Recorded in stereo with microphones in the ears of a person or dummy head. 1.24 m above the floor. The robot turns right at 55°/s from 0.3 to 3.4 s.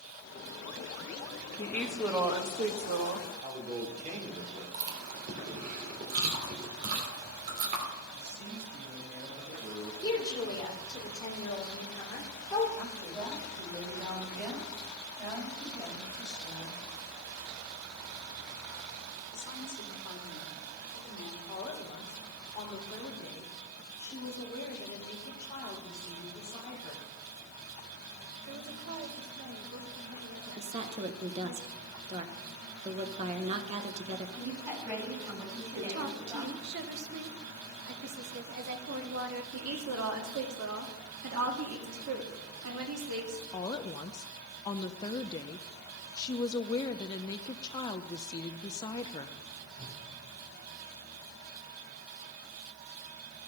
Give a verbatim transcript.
He eats little and sleeps little. How would old King do this? Here, Julia, to the ten-year-old newcomer. Don't after that, she lay down again, and began to swim. The science didn't find her. The man all at once, on the third day, she was aware that a naked child was sitting beside her. There was a cry of dismay bursting her ears. It sat till it grew dusk, dark. The wood fire not gathered together. You cut ready to come with me today. Talk to me, sugar sweet. I persisted as I poured water. He eats little and sleeps little, and all he eats is fruit. And when he sleeps, all at once, on the third day, she was aware that a naked child was seated beside her.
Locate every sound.
1.6 s a woman speaking: 165° left, 1.4 m; by 3.3 s 100° right, 1.4 m
3.4 s a man speaking: 35° right (ahead or behind), 3 m
4.7 s chewing: 45° right (ahead or behind), 2.5 m
8.1 s a man speaking: 50° right (ahead or behind), 6.5 m
10.0 s a woman speaking: 25° left (ahead or behind), 3.5 m
12.8 s a woman speaking: 5° left (ahead or behind), 6 m
19.3 s a woman speaking: 70° left (ahead or behind), 3 m
21.5 s a woman speaking: 20° left (ahead or behind), 4 m
28.5 s a woman speaking: 50° right (ahead or behind), 1.2 m
30.6 s a woman speaking: 30° right (ahead or behind), 0.8 m
34.4 s a woman speaking: 10° right (ahead or behind), 6.5 m
35.8 s a woman speaking: 55° right (ahead or behind), 1.3 m
39.5 s a woman speaking: 85° right, 2.5 m
43.5 s a woman speaking: 25° left (ahead or behind), 0.6 m
49.8 s a whoosh: 30° right (ahead or behind), 2.5 m